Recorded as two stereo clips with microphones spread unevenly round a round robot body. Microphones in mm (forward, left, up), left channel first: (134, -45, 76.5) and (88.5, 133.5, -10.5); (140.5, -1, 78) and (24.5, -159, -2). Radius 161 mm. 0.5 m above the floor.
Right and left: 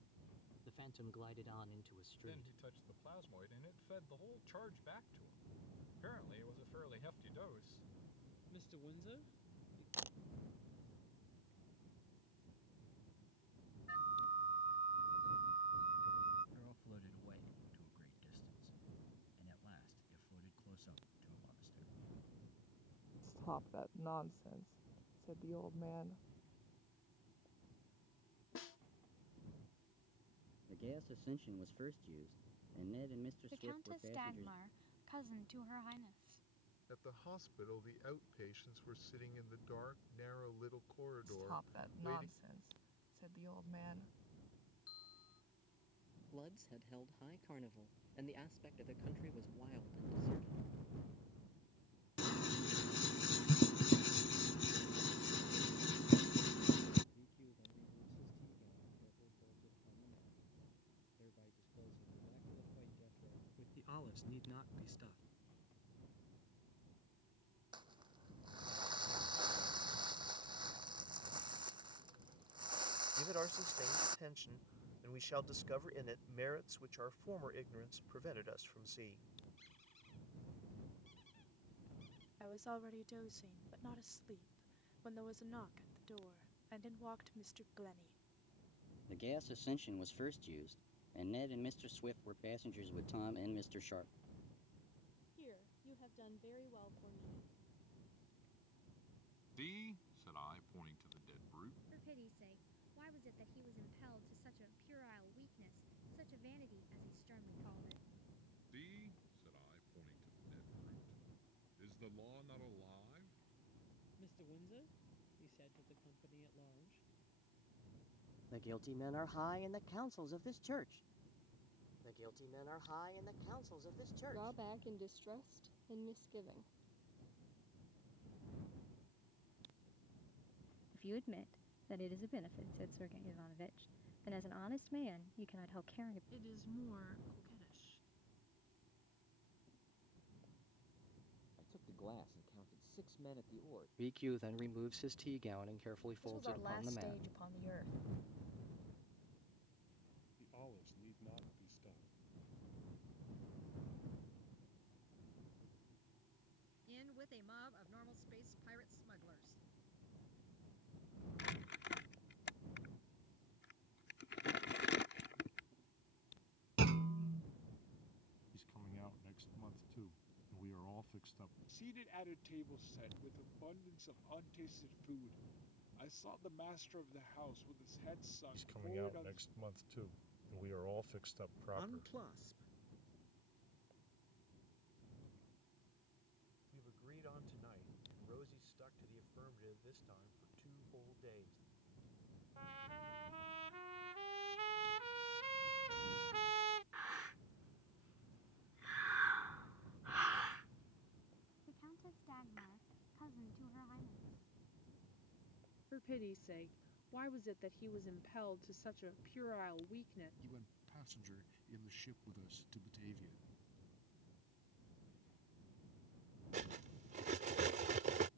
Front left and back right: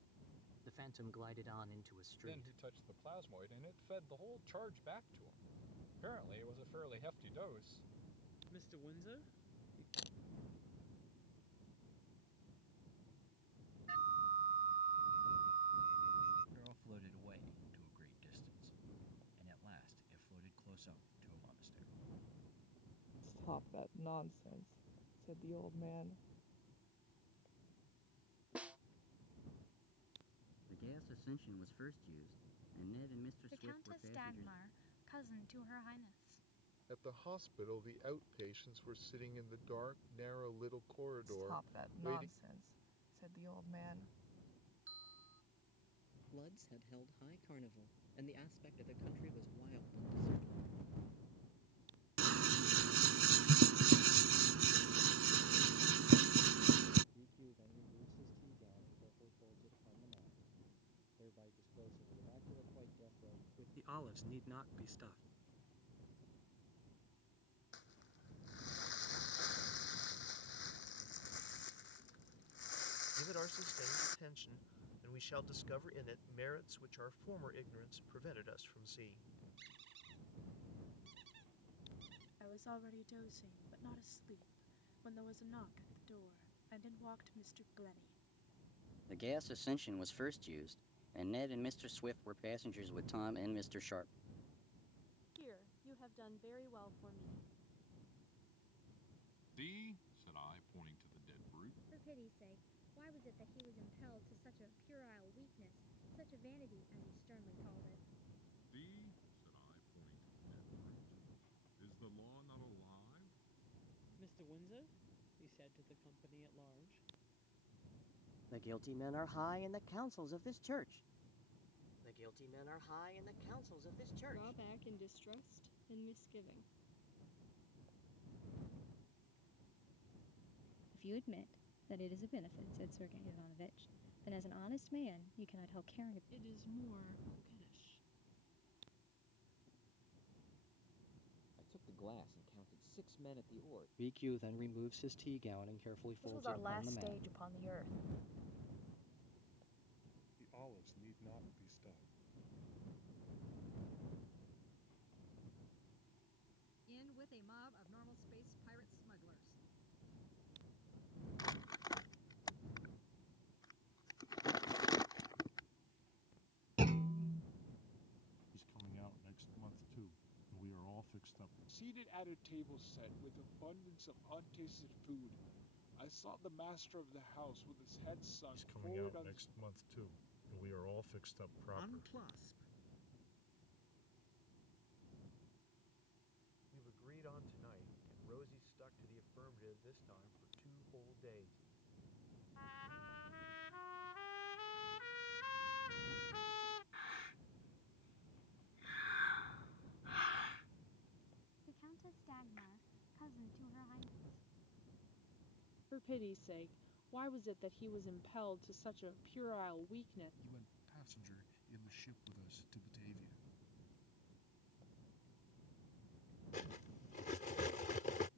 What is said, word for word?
The Phantom glided on into a street. Then he touched the plasmoid, and it fed the whole charge back to him. Apparently, it was a fairly hefty dose. Mister Windsor? Arrow floated away to a great distance, and at last it floated close up to a monastery. "Stop that nonsense," said the old man. The Gaius Ascension was first used, and Ned and Mister Swift were passengers. The Countess Dagmar, cousin to Her Highness. At the hospital, the outpatients were sitting in the dark, narrow little corridor. "Stop that nonsense," said the old man. Floods had held high carnival, and the aspect of the country was wild and deserted. D Q then reversed his tea gown and carefully folded upon the mat, thereby disclosing the immaculate white death robe with the olives need not be stuffed. Give it our sustained attention, and we shall discover in it merits which our former ignorance prevented us from seeing. I was already dozing, but not asleep, when there was a knock at the door, and in walked Mister Glennie. The Gaius Ascension was first used, and Ned and Mister Swift were passengers with Tom and Mister Sharp. "Here, you have done very well for me." "See," said I, pointing to the dead brute. "For pity's sake, why was it that he was impelled to such a puerile weakness, such a vanity, as he sternly called it?" "See," said I, pointing to the dead brute. "Is the law not alive?" "Mister Windsor," he said to the company at large. "The guilty men are high in the councils of this church. The guilty men are high in the councils of this church." Draw back in distrust and misgiving. "If you admit that it is a benefit," said Sergei Ivanovich, "then as an honest man you cannot help caring." "It is more coquettish." I took the glass and counted six men at the oar. B Q then removes his tea gown and carefully folds it upon the mat. This was our last stage upon the earth. The olives need not be stuffed. In with a mob of normal space pirate smugglers. He's coming out next month too, and we are all fixed up. Seated at a table set with abundance of untasted food, I saw the master of the house with his head sunk He's coming forward out next month too, and we are all fixed up proper. Unclasp. We've agreed on tonight, and Rosie stuck to the affirmative this time for two whole days. The Countess Dagmar, cousin to Her Highness. For pity's sake, why was it that he was impelled to such a puerile weakness? He went passenger in the ship with us to Batavia.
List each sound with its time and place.
0.7 s a man speaking: 160° right
2.2 s a man speaking: 75° right
8.5 s a woman speaking: 20° right
9.9 s a camera shutter: 25° left
13.9 s a flute: 140° right
16.6 s a man speaking: 95° right
23.2 s a woman speaking: straight ahead
28.6 s a snare drum: 70° right
30.7 s a man speaking: 45° left
33.5 s a woman speaking: 50° left
36.9 s a man speaking: 80° right
41.3 s a woman speaking: 165° left
44.9 s a bell: 105° right
46.3 s a man speaking: 10° left
52.2 s scissors: 115° right
57.1 s a man speaking: 55° right
63.8 s a man speaking: 40° right
67.7 s crumpling: 35° left
73.2 s a man speaking: 40° left
79.6 s a squeak: 150° right
82.4 s a woman speaking: 65° left
89.1 s a man speaking: 145° right
95.4 s a woman speaking: 25° right
99.6 s a man speaking: straight ahead
101.9 s a woman speaking: 145° left
108.7 s a man speaking: 90° left
114.2 s a woman speaking: 30° right
118.5 s a man speaking: 170° left
122.0 s a man speaking: 10° left
124.3 s a woman speaking: 35° left
130.9 s a woman speaking: 115° left
136.3 s a woman speaking: 5° left
141.6 s a man speaking: 10° right
144.0 s a man speaking: 125° left
146.2 s a woman speaking: 35° right
150.4 s a man speaking: 20° right
156.9 s a woman speaking: 105° left
161.4 s crumpling: 35° right
166.8 s a clunk: 155° left
168.5 s a man speaking: 5° right
171.7 s a man speaking: 20° right
178.5 s a man speaking: 55° left
181.8 s a man speaking: 35° left
186.7 s a man speaking: 150° left
192.6 s a trumpet: 85° left
196.9 s breathing: 25° left
201.7 s a woman speaking: 5° right
205.9 s a woman speaking: 25° right
210.4 s a man speaking: 60° left
216.5 s cutlery clinking: 125° left